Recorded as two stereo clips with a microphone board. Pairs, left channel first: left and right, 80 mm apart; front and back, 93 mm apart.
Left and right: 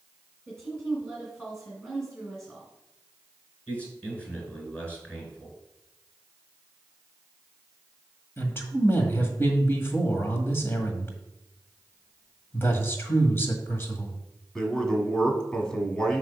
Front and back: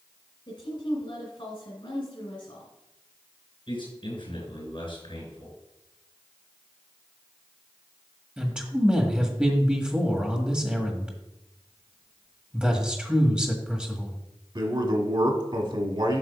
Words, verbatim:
The tainting blood of falsehood runs through us all. It's infinitely less painful. And two men have been before on this errand. That is true, said Percival. They were the work of the white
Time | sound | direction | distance
0.5 | a woman speaking | 5° left | 2.0 m
3.7 | a man speaking | 20° left | 4 m
8.4 | a man speaking | 110° left | 1.5 m
14.6 | a man speaking | 170° left | 1.6 m